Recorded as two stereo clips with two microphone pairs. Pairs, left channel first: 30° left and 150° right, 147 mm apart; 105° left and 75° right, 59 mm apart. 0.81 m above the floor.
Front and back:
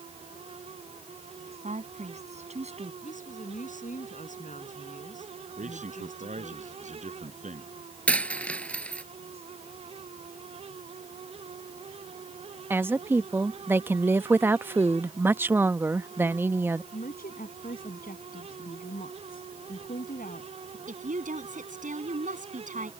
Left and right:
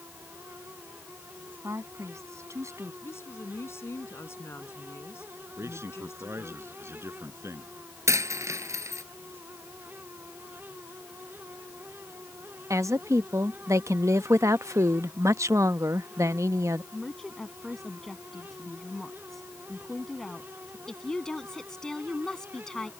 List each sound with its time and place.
1.6 s a woman speaking: 115° right; by 2.9 s 105° right
3.0 s a woman speaking: 60° left
5.6 s a man speaking: 115° right
8.1 s a dropped coin: 50° right
12.7 s a woman speaking: 80° right
16.9 s a woman speaking: 20° left
20.9 s a woman speaking: 175° right